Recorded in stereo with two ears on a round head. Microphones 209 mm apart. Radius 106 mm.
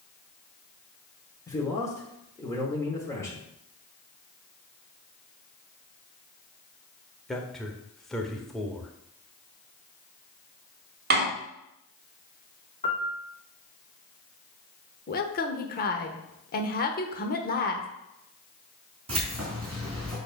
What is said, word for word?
If we lost, it would only mean a thrashing. Chapter thirty-four. "Welcome," he cried, "and have you come at last?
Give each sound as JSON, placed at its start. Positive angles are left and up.
{"t": 1.5, "sound": "a man speaking", "side_deg": 15, "distance_m": 1.1}
{"t": 7.3, "sound": "a man speaking", "side_deg": 0, "distance_m": 1.0}
{"t": 11.1, "sound": "a door slam", "side_deg": -45, "distance_m": 1.4}
{"t": 12.8, "sound": "a piano", "side_deg": 30, "distance_m": 1.8}
{"t": 15.1, "sound": "a woman speaking", "side_deg": 40, "distance_m": 1.0}
{"t": 19.1, "sound": "keys jangling", "side_deg": -25, "distance_m": 2.5}